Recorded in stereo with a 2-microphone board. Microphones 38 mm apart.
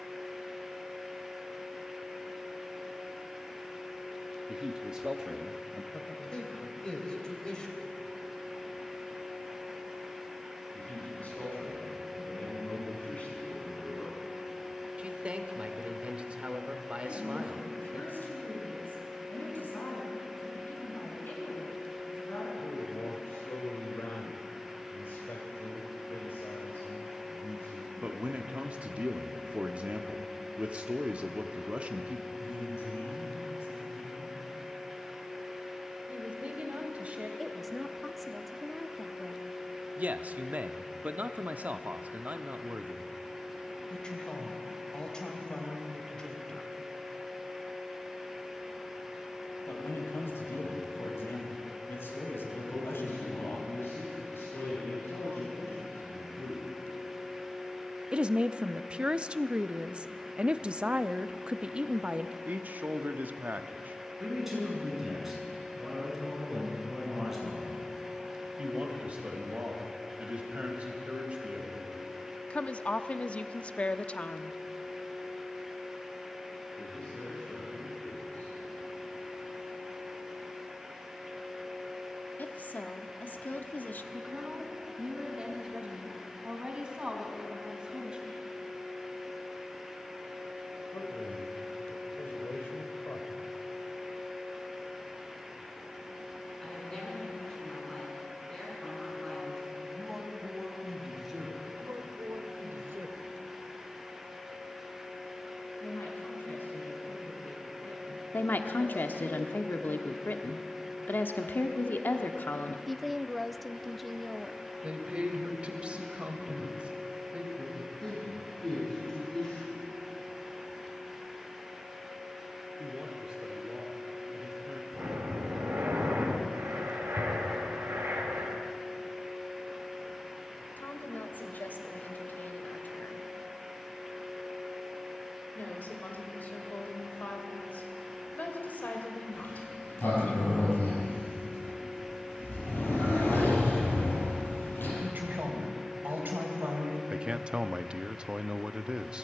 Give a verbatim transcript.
The heat was sweltering, but the paper is to issue. The heat was sweltering, and the man rode fiercely over the river. She thanked my good intentions, however, by a smile. First curious, then a desire to become like Igorot the writer. I would walk slowly round, inspecting, criticizing, using. But when it comes to dealing, for example, with stories of what the Russian people... They were big enough to shed... It was not possible to come out that way. Yes, you may, but not for myself, Austin. I'm not worthy. Retreat home. I'll try firing the projector. But when it comes to dealing, for example, with stories of what the Russian people off your secret display of the intelligent patient will prove. It is made from the purest ingredients, and if desired, could be eaten by an... Each shouldered his package. Bring me two complete decks, one electoral and one Mars model. He wanted to study law, and his parents encouraged the idea. Come as often as you can spare the time. There's a set of newspapers. If so, a skilled physician, the colonel, nearer than his regiment, already saw what lay behind the skirmishing. Footway, situation caution. I have never been hurt in my life, therefore not violent. You are poor and deserve it. You are poor and deserve it. They might contrast it unfavorably with Britain. They might contrast it unfavorably with Britain, but as compared with the other column, deeply engrossed in congenial work. They pay her tipsy compliments. Paper, the paper is to issue. He wanted to study law, and his parents... Tom did not suggest that we entertain in our turn. No, supposing we circle in five minutes, but decidedly not. Talking to her only. Retreat home. I'll try firing. I can't tell, my dear, till I know what it is.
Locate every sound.
4.5 s a man speaking: 20° right (ahead or behind), 0.9 m
5.9 s a man speaking: 20° left (ahead or behind), 3.5 m
10.7 s a man speaking: 35° left (ahead or behind), 7.5 m
15.0 s a man speaking: 30° right (ahead or behind), 1.8 m
17.0 s a woman speaking: 50° left (ahead or behind), 6.5 m
22.6 s a man speaking: 70° left (ahead or behind), 2.5 m
28.0 s a man speaking: 30° right (ahead or behind), 1.1 m
32.3 s a man speaking: 70° left (ahead or behind), 7.5 m
36.1 s a woman speaking: 35° right (ahead or behind), 3 m
37.4 s a woman speaking: centre (ahead or behind), 1.0 m
40.0 s a man speaking: 40° right (ahead or behind), 0.9 m
43.9 s a woman speaking: 20° left (ahead or behind), 3 m
49.7 s a man speaking: 75° left (ahead or behind), 4.5 m
52.7 s a man speaking: 65° left (ahead or behind), 6 m
58.1 s a woman speaking: 25° right (ahead or behind), 0.5 m
62.5 s a man speaking: 45° right (ahead or behind), 0.9 m
64.2 s a man speaking: 5° right (ahead or behind), 7 m
68.6 s a man speaking: 35° right (ahead or behind), 3.5 m
72.5 s a woman speaking: 35° left (ahead or behind), 0.7 m
76.8 s a man speaking: 25° left (ahead or behind), 7.5 m
82.4 s a woman speaking: 50° left (ahead or behind), 1.2 m
84.1 s a woman speaking: 20° right (ahead or behind), 4 m
90.9 s a man speaking: 65° left (ahead or behind), 3 m
96.6 s a woman speaking: 10° left (ahead or behind), 8 m
100.0 s a man speaking: 5° right (ahead or behind), 4 m
101.8 s a man speaking: 65° right (ahead or behind), 2.5 m
105.8 s a woman speaking: 55° left (ahead or behind), 6 m
108.3 s a woman speaking: 55° left (ahead or behind), 1.1 m
112.9 s a woman speaking: centre (ahead or behind), 0.6 m
114.8 s a woman speaking: 30° right (ahead or behind), 2.5 m
117.6 s a man speaking: 15° left (ahead or behind), 5.5 m
122.8 s a man speaking: 20° right (ahead or behind), 1.7 m
124.9 s breathing: 70° right (ahead or behind), 3 m
130.8 s a woman speaking: 50° left (ahead or behind), 2 m
135.6 s a woman speaking: 45° left (ahead or behind), 2.5 m
139.3 s a sliding door: 60° left (ahead or behind), 8.5 m
145.0 s a woman speaking: 50° right (ahead or behind), 4 m
147.1 s a man speaking: 25° right (ahead or behind), 0.6 m